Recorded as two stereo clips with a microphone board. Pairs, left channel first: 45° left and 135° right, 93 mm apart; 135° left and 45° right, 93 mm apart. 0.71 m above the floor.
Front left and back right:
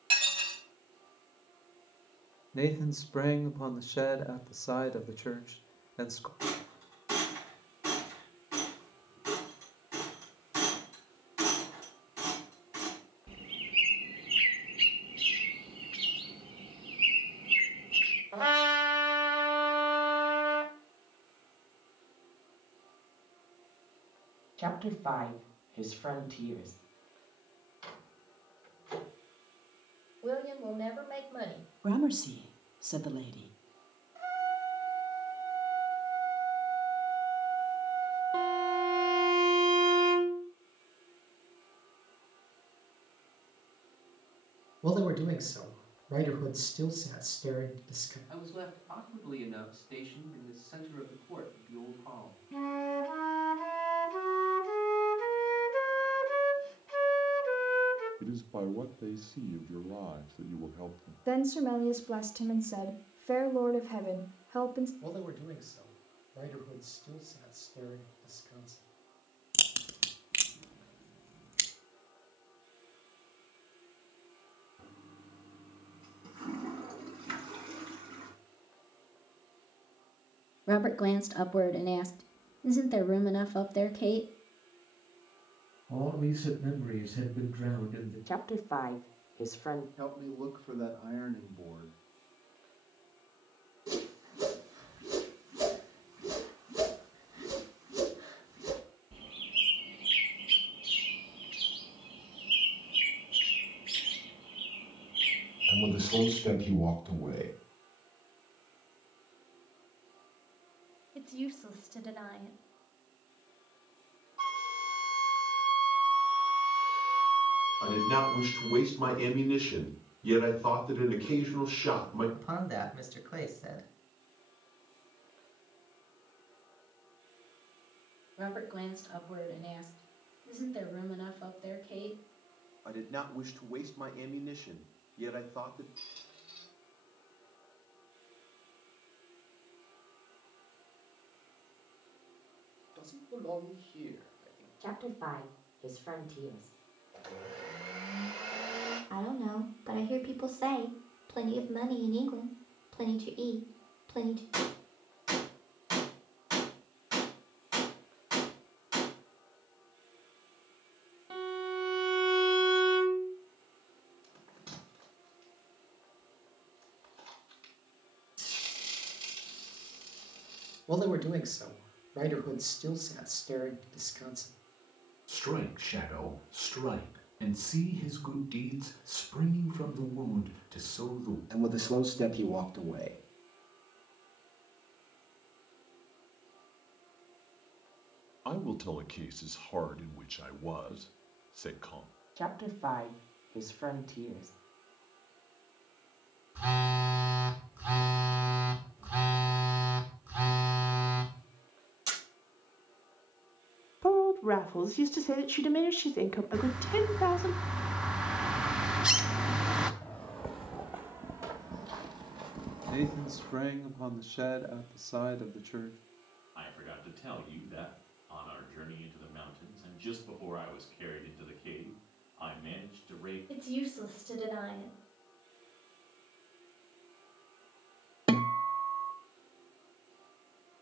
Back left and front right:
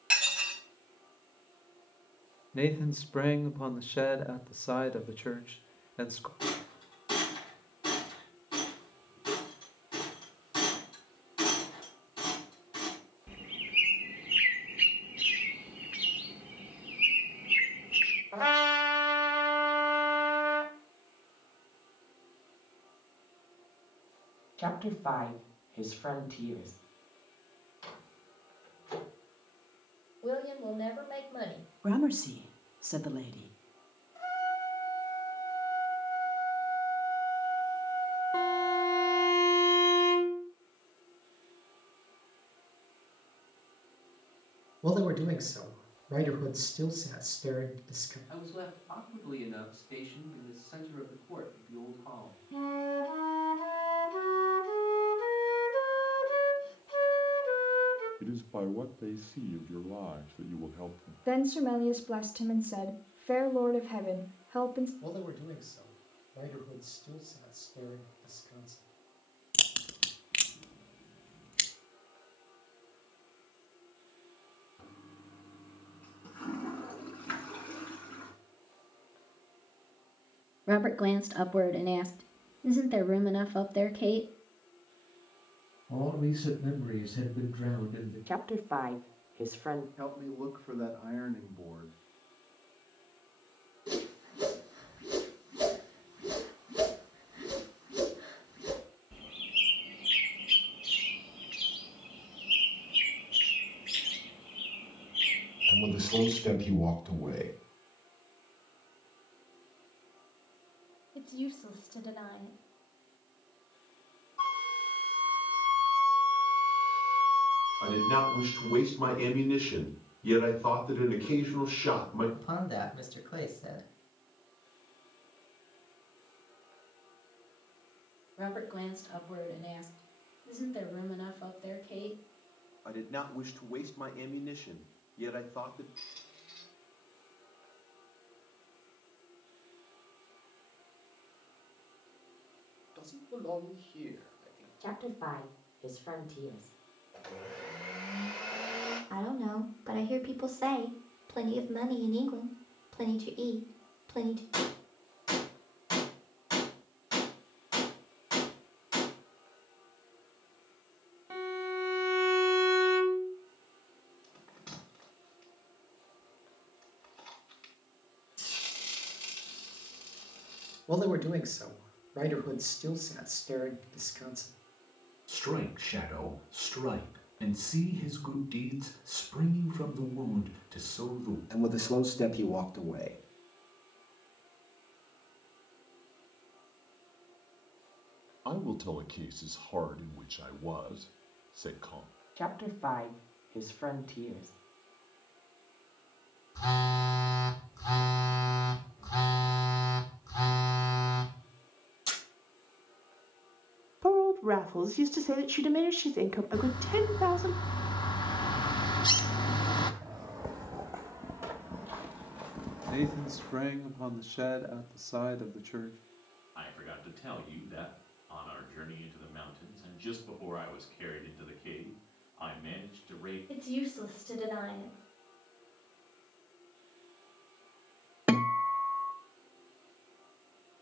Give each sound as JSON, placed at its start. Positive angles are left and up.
{"t": 0.1, "sound": "dishes clattering", "azimuth_deg": -125, "distance_m": 1.0}
{"t": 2.5, "sound": "a man speaking", "azimuth_deg": 70, "distance_m": 0.6}
{"t": 6.4, "sound": "a rattle", "azimuth_deg": 170, "distance_m": 6.0}
{"t": 13.3, "sound": "a bird", "azimuth_deg": -120, "distance_m": 1.0}
{"t": 18.3, "sound": "a trumpet", "azimuth_deg": -105, "distance_m": 3.0}
{"t": 24.6, "sound": "a woman speaking", "azimuth_deg": -160, "distance_m": 4.0}
{"t": 27.8, "sound": "a microwave", "azimuth_deg": -175, "distance_m": 4.5}
{"t": 30.2, "sound": "a woman speaking", "azimuth_deg": 175, "distance_m": 3.5}
{"t": 31.8, "sound": "a woman speaking", "azimuth_deg": -110, "distance_m": 1.1}
{"t": 34.1, "sound": "a trumpet", "azimuth_deg": 175, "distance_m": 0.8}
{"t": 38.3, "sound": "a violin", "azimuth_deg": -170, "distance_m": 0.8}
{"t": 44.8, "sound": "a man speaking", "azimuth_deg": -90, "distance_m": 2.5}
{"t": 48.3, "sound": "a man speaking", "azimuth_deg": -165, "distance_m": 4.5}
{"t": 52.5, "sound": "a flute", "azimuth_deg": 130, "distance_m": 1.1}
{"t": 58.2, "sound": "a man speaking", "azimuth_deg": -115, "distance_m": 0.8}
{"t": 61.3, "sound": "a woman speaking", "azimuth_deg": -100, "distance_m": 1.0}
{"t": 65.0, "sound": "a man speaking", "azimuth_deg": 175, "distance_m": 4.0}
{"t": 69.5, "sound": "a crack", "azimuth_deg": -165, "distance_m": 0.6}
{"t": 74.8, "sound": "a toilet flushing", "azimuth_deg": -155, "distance_m": 2.0}
{"t": 80.7, "sound": "a woman speaking", "azimuth_deg": 15, "distance_m": 0.6}
{"t": 85.9, "sound": "a man speaking", "azimuth_deg": 160, "distance_m": 6.0}
{"t": 88.3, "sound": "a woman speaking", "azimuth_deg": 10, "distance_m": 0.7}
{"t": 90.0, "sound": "a man speaking", "azimuth_deg": -110, "distance_m": 1.6}
{"t": 93.9, "sound": "a whoosh", "azimuth_deg": -90, "distance_m": 2.5}
{"t": 99.1, "sound": "a bird", "azimuth_deg": -130, "distance_m": 2.0}
{"t": 105.7, "sound": "a man speaking", "azimuth_deg": -125, "distance_m": 3.5}
{"t": 111.2, "sound": "a woman speaking", "azimuth_deg": 145, "distance_m": 1.4}
{"t": 114.4, "sound": "a flute", "azimuth_deg": -165, "distance_m": 5.5}
{"t": 117.8, "sound": "a man speaking", "azimuth_deg": -165, "distance_m": 5.5}
{"t": 122.3, "sound": "a man speaking", "azimuth_deg": 160, "distance_m": 3.0}
{"t": 128.4, "sound": "a woman speaking", "azimuth_deg": -165, "distance_m": 4.0}
{"t": 132.8, "sound": "a man speaking", "azimuth_deg": -170, "distance_m": 1.3}
{"t": 136.0, "sound": "a squeak", "azimuth_deg": -125, "distance_m": 3.5}
{"t": 142.9, "sound": "a man speaking", "azimuth_deg": -135, "distance_m": 2.5}
{"t": 144.8, "sound": "a woman speaking", "azimuth_deg": 180, "distance_m": 2.5}
{"t": 147.1, "sound": "a blender", "azimuth_deg": -145, "distance_m": 3.0}
{"t": 149.1, "sound": "a woman speaking", "azimuth_deg": -105, "distance_m": 1.9}
{"t": 154.5, "sound": "a gunshot", "azimuth_deg": 180, "distance_m": 4.5}
{"t": 161.3, "sound": "a violin", "azimuth_deg": -105, "distance_m": 1.2}
{"t": 164.2, "sound": "a bell", "azimuth_deg": -145, "distance_m": 4.0}
{"t": 168.4, "sound": "frying", "azimuth_deg": -160, "distance_m": 2.5}
{"t": 170.9, "sound": "a man speaking", "azimuth_deg": -100, "distance_m": 1.7}
{"t": 175.3, "sound": "a man speaking", "azimuth_deg": -95, "distance_m": 3.0}
{"t": 181.5, "sound": "a man speaking", "azimuth_deg": -170, "distance_m": 1.4}
{"t": 188.4, "sound": "a man speaking", "azimuth_deg": -35, "distance_m": 0.8}
{"t": 192.4, "sound": "a woman speaking", "azimuth_deg": -160, "distance_m": 1.5}
{"t": 196.6, "sound": "a phone buzzing", "azimuth_deg": 165, "distance_m": 1.2}
{"t": 202.1, "sound": "a camera shutter", "azimuth_deg": 175, "distance_m": 5.0}
{"t": 204.0, "sound": "a woman speaking", "azimuth_deg": -5, "distance_m": 0.7}
{"t": 206.5, "sound": "a bird", "azimuth_deg": 145, "distance_m": 0.6}
{"t": 210.0, "sound": "footsteps", "azimuth_deg": -20, "distance_m": 0.9}
{"t": 212.9, "sound": "a man speaking", "azimuth_deg": -90, "distance_m": 0.9}
{"t": 216.6, "sound": "a man speaking", "azimuth_deg": -160, "distance_m": 4.5}
{"t": 223.5, "sound": "a woman speaking", "azimuth_deg": -145, "distance_m": 4.0}
{"t": 228.3, "sound": "a guitar", "azimuth_deg": -115, "distance_m": 0.6}